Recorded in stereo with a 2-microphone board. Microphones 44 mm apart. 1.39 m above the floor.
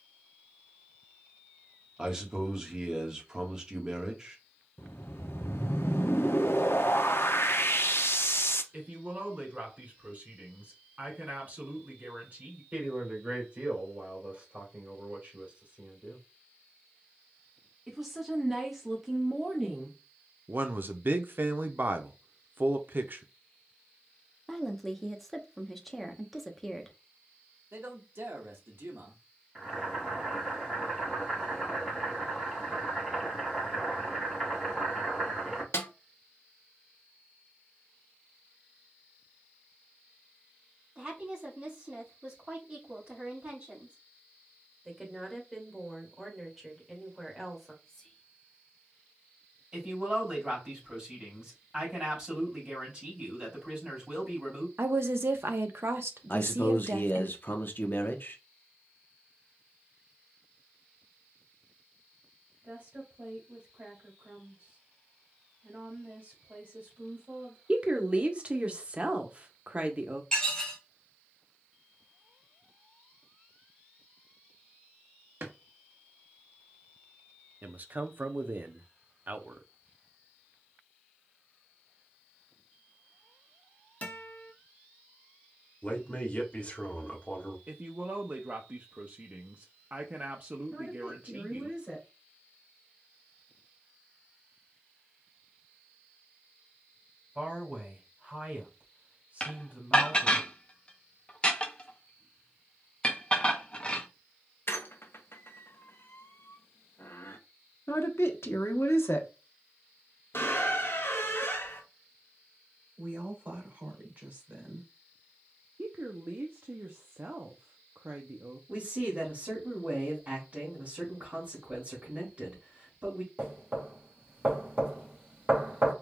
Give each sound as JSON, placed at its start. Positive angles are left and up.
{"t": 2.0, "sound": "a man speaking", "side_deg": -15, "distance_m": 1.4}
{"t": 4.8, "sound": "a whoosh", "side_deg": 65, "distance_m": 0.5}
{"t": 8.7, "sound": "a woman speaking", "side_deg": -40, "distance_m": 3.5}
{"t": 12.7, "sound": "a man speaking", "side_deg": -30, "distance_m": 3.0}
{"t": 17.9, "sound": "a woman speaking", "side_deg": -5, "distance_m": 1.3}
{"t": 20.5, "sound": "a man speaking", "side_deg": -50, "distance_m": 0.6}
{"t": 24.5, "sound": "a woman speaking", "side_deg": 0, "distance_m": 0.9}
{"t": 27.7, "sound": "a man speaking", "side_deg": -65, "distance_m": 1.6}
{"t": 29.6, "sound": "boiling", "side_deg": -10, "distance_m": 3.0}
{"t": 35.7, "sound": "a snare drum", "side_deg": 70, "distance_m": 0.8}
{"t": 41.0, "sound": "a woman speaking", "side_deg": -25, "distance_m": 3.0}
{"t": 44.9, "sound": "a woman speaking", "side_deg": -5, "distance_m": 2.0}
{"t": 47.9, "sound": "whispering", "side_deg": 15, "distance_m": 1.2}
{"t": 49.7, "sound": "a woman speaking", "side_deg": -20, "distance_m": 3.0}
{"t": 54.8, "sound": "a woman speaking", "side_deg": -65, "distance_m": 0.8}
{"t": 56.3, "sound": "a man speaking", "side_deg": 50, "distance_m": 1.0}
{"t": 62.6, "sound": "a woman speaking", "side_deg": -45, "distance_m": 2.5}
{"t": 67.7, "sound": "a woman speaking", "side_deg": -30, "distance_m": 1.0}
{"t": 70.3, "sound": "dishes clattering", "side_deg": 15, "distance_m": 3.5}
{"t": 75.4, "sound": "a drawer", "side_deg": -65, "distance_m": 1.4}
{"t": 77.6, "sound": "a man speaking", "side_deg": -45, "distance_m": 0.7}
{"t": 84.0, "sound": "a guitar", "side_deg": 35, "distance_m": 0.8}
{"t": 85.8, "sound": "a man speaking", "side_deg": 30, "distance_m": 1.8}
{"t": 87.7, "sound": "a woman speaking", "side_deg": -35, "distance_m": 0.5}
{"t": 90.7, "sound": "a woman speaking", "side_deg": -35, "distance_m": 2.5}
{"t": 97.3, "sound": "a man speaking", "side_deg": -35, "distance_m": 3.0}
{"t": 99.4, "sound": "dishes clattering", "side_deg": 25, "distance_m": 0.8}
{"t": 104.7, "sound": "a squeak", "side_deg": 60, "distance_m": 0.7}
{"t": 107.9, "sound": "a woman speaking", "side_deg": 80, "distance_m": 1.2}
{"t": 110.3, "sound": "a squeak", "side_deg": 60, "distance_m": 1.1}
{"t": 113.0, "sound": "a woman speaking", "side_deg": -45, "distance_m": 2.5}
{"t": 115.8, "sound": "a woman speaking", "side_deg": -50, "distance_m": 0.7}
{"t": 118.7, "sound": "a man speaking", "side_deg": -35, "distance_m": 3.0}
{"t": 123.4, "sound": "knocking", "side_deg": -35, "distance_m": 2.0}